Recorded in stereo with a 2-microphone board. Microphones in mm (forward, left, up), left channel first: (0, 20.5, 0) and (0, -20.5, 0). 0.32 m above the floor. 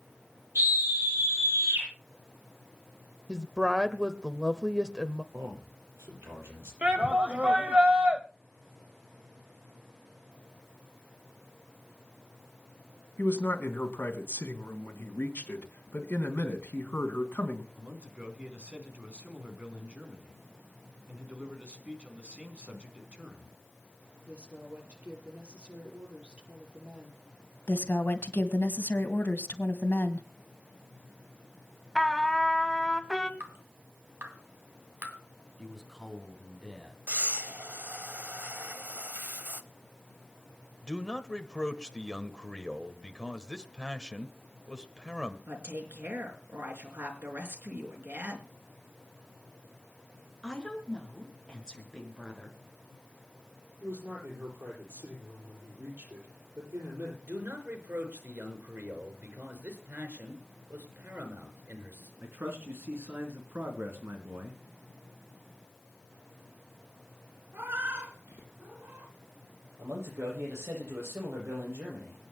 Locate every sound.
0.6 s a scream: 80° right, 8.5 m
3.3 s a woman speaking: 15° right (ahead or behind), 0.9 m
5.3 s a man speaking: 75° right (ahead or behind), 7.5 m
6.8 s a shout: 35° right (ahead or behind), 1.2 m
13.2 s a man speaking: 55° left (ahead or behind), 3 m
17.7 s a man speaking: 35° right (ahead or behind), 3.5 m
24.3 s a woman speaking: 40° right (ahead or behind), 6.5 m
27.7 s a woman speaking: 55° left (ahead or behind), 2 m
31.9 s a trumpet: 15° left (ahead or behind), 1.7 m
33.4 s dripping: 55° right (ahead or behind), 2.5 m
35.6 s a man speaking: centre (ahead or behind), 3 m
37.1 s breathing: 50° right (ahead or behind), 0.9 m
40.8 s a man speaking: 15° left (ahead or behind), 1.2 m
45.5 s a woman speaking: 65° right (ahead or behind), 4.5 m
50.4 s a woman speaking: 15° left (ahead or behind), 5 m
53.8 s a man speaking: 65° right (ahead or behind), 7.5 m
57.2 s a man speaking: 50° right (ahead or behind), 5 m
62.2 s a man speaking: 60° right (ahead or behind), 3.5 m
67.5 s a cat meowing: 70° right (ahead or behind), 2 m
69.8 s a man speaking: 80° right, 9.5 m